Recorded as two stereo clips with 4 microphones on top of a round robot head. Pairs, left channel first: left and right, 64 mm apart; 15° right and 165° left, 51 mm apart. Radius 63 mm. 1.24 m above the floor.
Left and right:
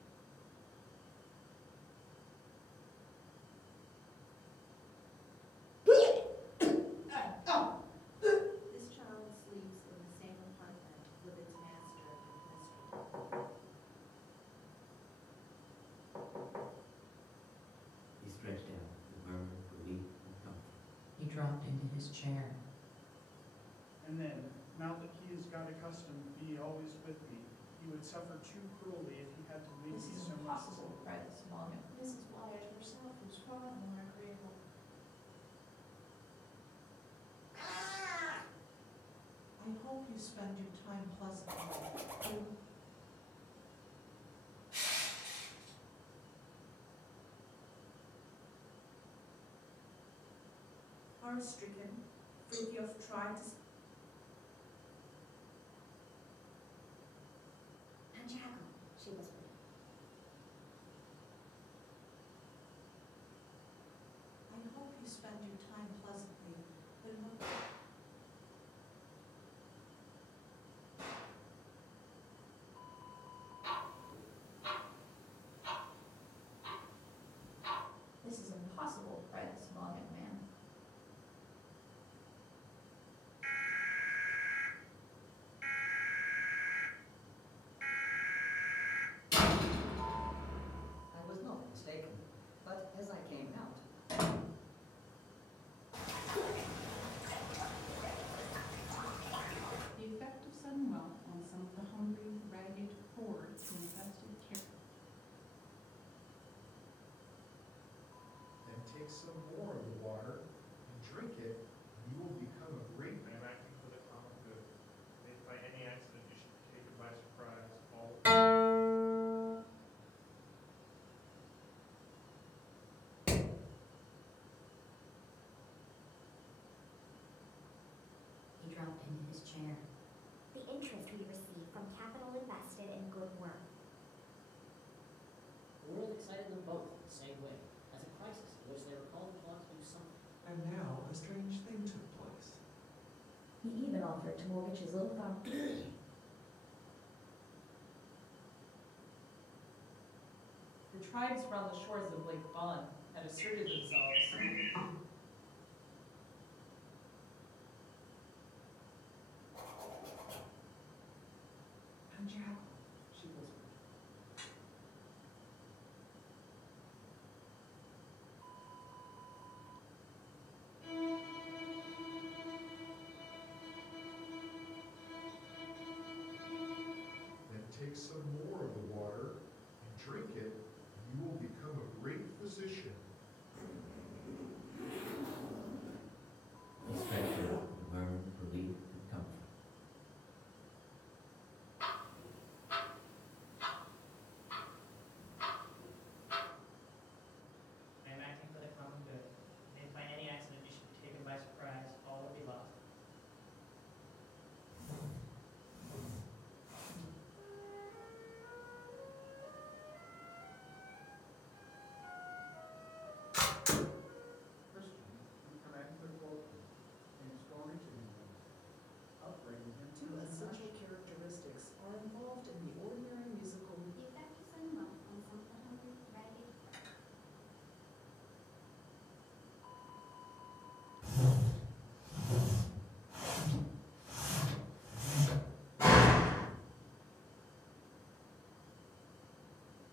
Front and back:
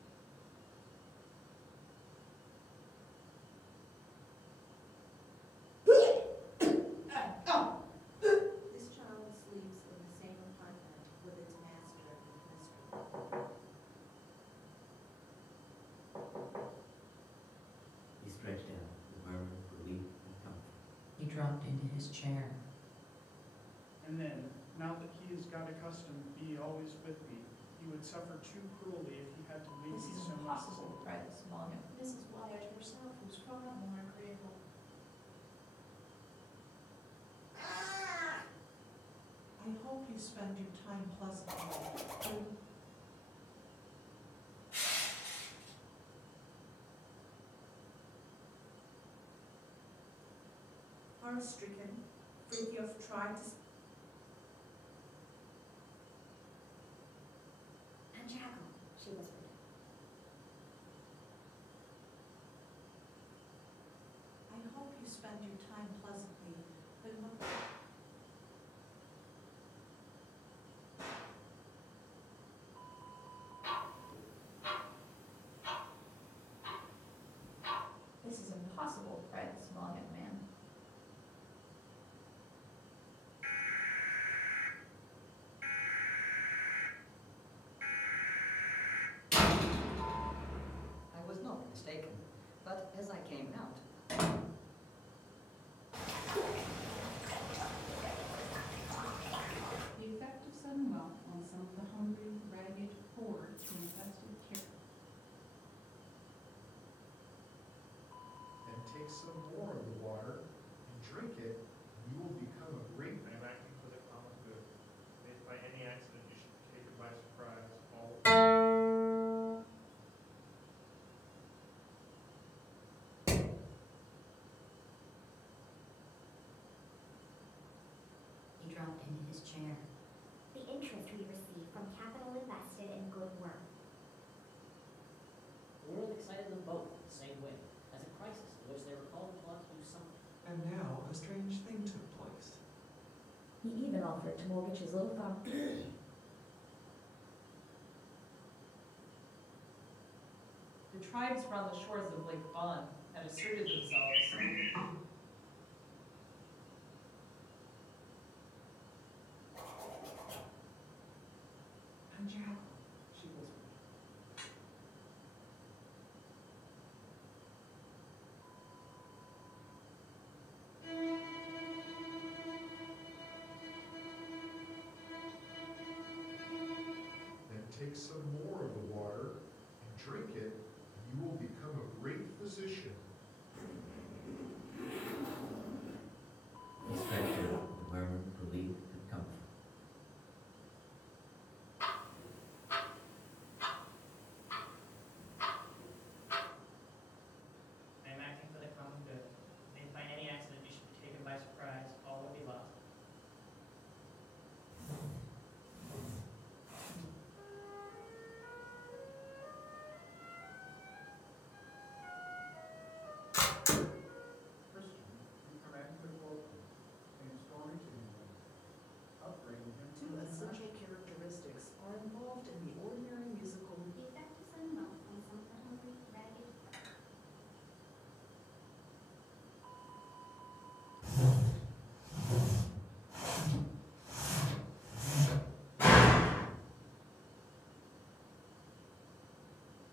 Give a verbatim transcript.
Dropped into his chair. And then, now that he has got accustomed to be always with me, he would suffer too cruelly if he had to leave me so much. This is impossible to try this long. Missus Wyatt herself was far more agreeable. I hope you spend your time pleasantly. Horror-stricken, Fritjof tried to... And Jackal, she whispered. I hope you spend your time pleasantly, but look... This is impossible, cried the small young man. But as I came out, the effect of sudden wealth on some of the hungry, ragged hordes infested Kara. Then take some more of the water and drink it, and you will become a great man. I'm acting for the common good. If by any accident you should be taken by surprise, all dropped into his chair. The interest we receive from capital invested in good work. The world excited them both in the same way, as a crisis in which they were called upon to do something. And now a strange thing took place. He even offered to mortgage his little farm. The tribes around the shores of Lake Van had asserted themselves. Jackal, she whispered. Then take some more of the water and drink it, and you will become a great physician. He stretched her with a murmur of relief and comfort. Two essential characteristics are involved in the ordinary musical. The effect of sudden wealth on some of the hungry, ragged.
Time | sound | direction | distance
5.9 | a shout | 160° right | 0.7 m
8.7 | a woman speaking | 155° left | 0.8 m
12.9 | knocking | 145° right | 0.5 m
18.2 | a man speaking | 20° left | 1.2 m
21.2 | a woman speaking | 80° left | 1.7 m
24.0 | a man speaking | 55° left | 0.9 m
29.9 | a woman speaking | 115° left | 1.1 m
31.9 | a woman speaking | 80° left | 1.7 m
37.5 | a cat meowing | 175° left | 0.7 m
39.6 | a woman speaking | 105° left | 1.1 m
41.5 | a zipper | 105° right | 0.5 m
44.7 | crushing | 30° left | 1.5 m
51.2 | a woman speaking | 135° left | 1.0 m
52.5 | a cowbell | 80° left | 1.8 m
58.1 | a woman speaking | 45° left | 1.1 m
64.5 | a woman speaking | 105° left | 0.9 m
67.4 | a gunshot | 140° right | 0.7 m
73.6 | ticking | 40° left | 1.5 m
78.2 | a woman speaking | 40° left | 1.5 m
83.4 | an alarm | 165° right | 1.0 m
89.3 | a door slam | 65° left | 1.5 m
91.1 | a man speaking | 65° left | 0.9 m
94.1 | a door slam | 60° left | 0.9 m
95.9 | a bird | 100° left | 0.6 m
100.0 | a woman speaking | 170° left | 1.1 m
103.6 | tape being pulled | 60° right | 0.5 m
108.6 | a man speaking | 80° left | 1.3 m
113.2 | a man speaking | 135° left | 0.6 m
118.2 | a guitar | 40° right | 0.7 m
123.3 | hammering | 160° left | 0.8 m
128.6 | a woman speaking | 85° left | 1.5 m
130.5 | a woman speaking | 140° right | 0.5 m
135.8 | a man speaking | 90° right | 0.7 m
140.4 | a woman speaking | 80° left | 1.5 m
143.6 | a woman speaking | 20° left | 0.9 m
145.4 | a cough | 170° right | 0.9 m
150.9 | a woman speaking | 95° left | 1.4 m
153.4 | a bird | 70° left | 0.8 m
159.5 | a zipper | 60° left | 1.3 m
162.1 | a woman speaking | 145° left | 0.7 m
164.3 | dripping | 50° left | 1.5 m
170.8 | a violin | 15° left | 0.6 m
177.5 | a man speaking | 80° left | 1.3 m
183.5 | a zipper | 45° left | 1.2 m
186.9 | a man speaking | 85° left | 1.7 m
191.8 | ticking | 30° left | 0.5 m
198.0 | a man speaking | 90° left | 1.3 m
204.7 | a whoosh | 110° left | 1.1 m
207.3 | a flute | 65° left | 1.0 m
213.3 | a camera shutter | 10° left | 0.6 m
214.7 | a man speaking | 25° left | 1.2 m
219.9 | a woman speaking | 85° right | 0.6 m
223.9 | a woman speaking | 75° left | 1.5 m
226.7 | cutlery clinking | 75° left | 0.9 m
231.0 | a whoosh | 175° right | 1.2 m
235.8 | a door slam | 25° left | 0.6 m